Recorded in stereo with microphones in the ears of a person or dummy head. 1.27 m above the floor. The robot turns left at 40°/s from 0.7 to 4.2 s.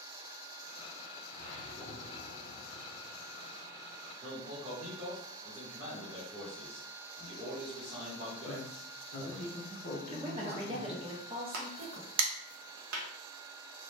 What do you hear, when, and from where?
1.3 s a whoosh: 90° left, 1.1 m; by 3.3 s 10° left, 1.1 m
4.2 s a man speaking: 30° right (ahead or behind), 0.9 m
8.4 s a man speaking: 45° left (ahead or behind), 0.7 m
10.1 s a woman speaking: 25° right (ahead or behind), 0.6 m
11.5 s a crack: 65° right (ahead or behind), 0.6 m